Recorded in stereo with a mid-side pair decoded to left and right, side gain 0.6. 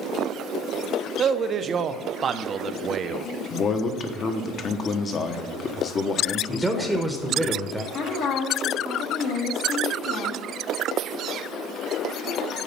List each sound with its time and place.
1.2 s a man speaking: 40° right, 0.6 m
3.5 s a man speaking: 40° left, 1.2 m
6.5 s a man speaking: 5° right, 1.0 m
7.9 s a woman speaking: 70° left, 2 m